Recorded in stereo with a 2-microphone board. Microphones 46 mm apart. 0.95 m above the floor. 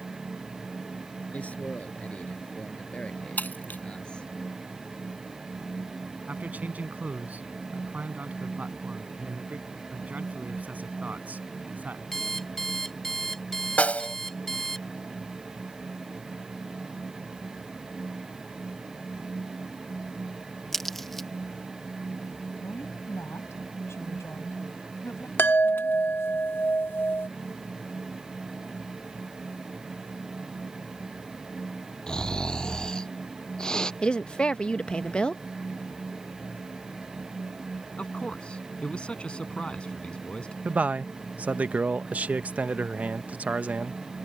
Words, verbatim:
They swirled, eddied, and formed a barricade between us. After changing clothes, I climbed onto the platform and in a grip of dreadfully obsessive thoughts, sat. It isn't fair for you to pay the bill. Of course. It was such a surprise for these boys. Goodbye, said the girl as she extended her hand to Tarzan.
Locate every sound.
1.3 s a man speaking: 30° left (ahead or behind); by 4.4 s 20° left (ahead or behind)
3.4 s breaking glass: 40° left (ahead or behind)
6.3 s a man speaking: 35° right (ahead or behind)
12.1 s an alarm clock: 5° left (ahead or behind)
13.8 s a snare drum: 35° left (ahead or behind)
20.7 s a crack: 5° left (ahead or behind)
22.6 s a woman speaking: 80° left
25.4 s a chime: 50° left (ahead or behind)
32.1 s snoring: 20° left (ahead or behind)
34.0 s a woman speaking: 20° left (ahead or behind)
38.0 s a man speaking: 20° left (ahead or behind)
40.6 s a man speaking: 35° right (ahead or behind)